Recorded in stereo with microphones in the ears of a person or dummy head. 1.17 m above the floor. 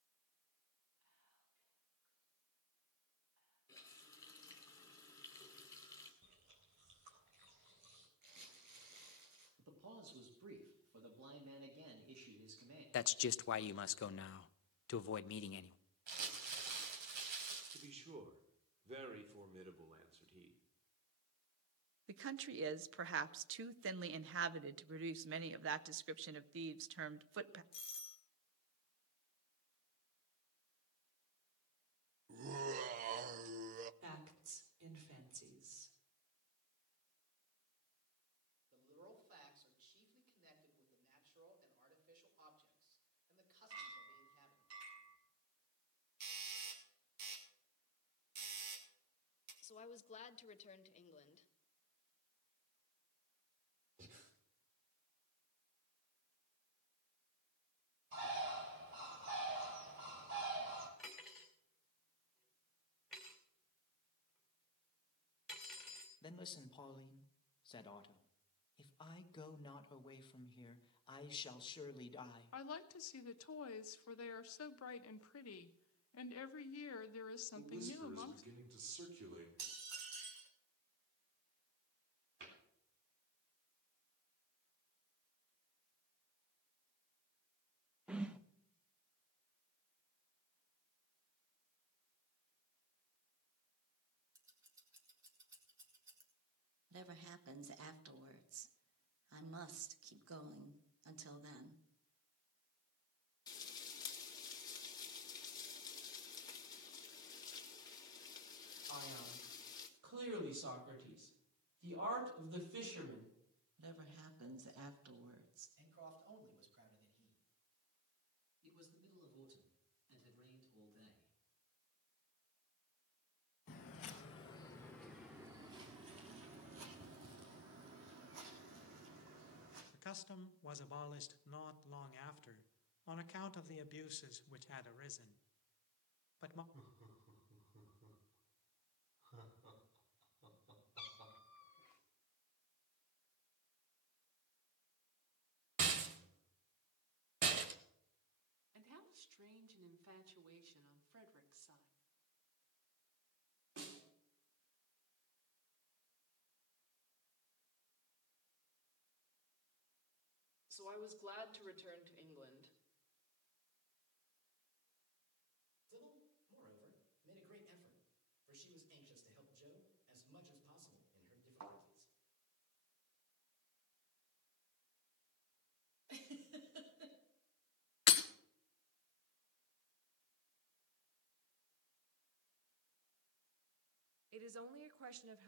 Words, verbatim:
The pause was brief, for the blind man again issued his command. That's just why you must go now, to avoid meeting anyone. To be sure. Very formidable, answered he. The country is, perhaps, too thinly inhabited to produce many of that description of thieves termed footpaths. Facts and fancies. The literal facts are chiefly connected with the natural and artificial objects and the customs of the inhabitants. So I was glad to return to England. Then listen, Pauline, said Otto. If I go not away from here, I shall surely die. I like to see the toys, for they are so bright and pretty, and every year there is something new amongst them. Beginning to circulate. Whatever happens afterwards, I must keep going until then. Ion. Clearly, Socrates. The art of the fisherman. Whatever happens afterwards. Pencroft only was prouder than he. It was the middle of autumn, and had rained all day. The custom was abolished not long after, on account of the abuses which had arisen. But mo- And how strange an infatuation on Frederick's side. So I was glad to return to England. Sybil, moreover, made a great effort, for she was anxious to help Jo as much as possible in her difficulties. It is only a question of how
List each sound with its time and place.
1.0 s whispering: 85° right, 8 m
3.7 s a running tap: 15° left (ahead or behind), 3 m
6.2 s chewing: 60° right (ahead or behind), 3.5 m
8.2 s crumpling: 60° right (ahead or behind), 6 m
9.6 s a man speaking: 80° right, 2 m
12.9 s a man speaking: 60° left (ahead or behind), 0.5 m
16.1 s crumpling: 60° right (ahead or behind), 4 m
17.7 s a man speaking: 30° right (ahead or behind), 1.3 m
22.1 s a woman speaking: 60° right (ahead or behind), 0.7 m
27.7 s a doorbell: 25° left (ahead or behind), 1.3 m
32.3 s laughter: 45° right (ahead or behind), 0.7 m
34.0 s a woman speaking: 70° right (ahead or behind), 3.5 m
38.7 s a man speaking: 50° right (ahead or behind), 5 m
43.7 s a clink: 90° right, 7 m
46.2 s a doorbell: 55° right (ahead or behind), 3 m
49.6 s a woman speaking: 40° left (ahead or behind), 0.9 m
54.0 s breathing: 40° right (ahead or behind), 1.5 m
58.1 s a bird: 60° right (ahead or behind), 6.5 m
61.0 s cutlery clinking: centre (ahead or behind), 3 m
66.2 s a man speaking: 25° left (ahead or behind), 1.3 m
72.5 s a woman speaking: 70° left (ahead or behind), 1.0 m
77.5 s a man speaking: 70° right (ahead or behind), 3 m
79.6 s dishes clattering: 85° right, 3 m
82.4 s a cupboard door: 55° right (ahead or behind), 3.5 m
88.1 s a whoosh: 5° right (ahead or behind), 0.7 m
94.3 s scissors: 15° right (ahead or behind), 3 m
96.9 s a woman speaking: 75° right (ahead or behind), 1.6 m
103.5 s frying: 25° left (ahead or behind), 1.8 m
108.9 s a man speaking: 60° right (ahead or behind), 7.5 m
113.8 s a woman speaking: 80° right, 1.4 m
115.8 s a man speaking: 65° right (ahead or behind), 6.5 m
118.6 s a man speaking: 90° right, 9.5 m
123.7 s footsteps: 45° left (ahead or behind), 1.7 m; by 129.8 s 70° right (ahead or behind), 4 m
129.9 s a man speaking: 65° left (ahead or behind), 0.9 m
136.7 s laughter: 60° right (ahead or behind), 4 m
141.0 s a cat meowing: 5° left (ahead or behind), 3 m
145.8 s a rattle: 40° right (ahead or behind), 1.3 m
148.7 s a woman speaking: 85° right, 1.8 m
153.8 s a snare drum: 60° right (ahead or behind), 3 m
160.7 s a woman speaking: 10° right (ahead or behind), 2.5 m
165.9 s a man speaking: 75° right (ahead or behind), 6.5 m
171.6 s a thud: 85° right, 4.5 m
176.1 s a giggle: 80° right, 2.5 m
178.1 s breaking glass: 30° left (ahead or behind), 1.2 m
184.3 s a woman speaking: 70° right (ahead or behind), 0.7 m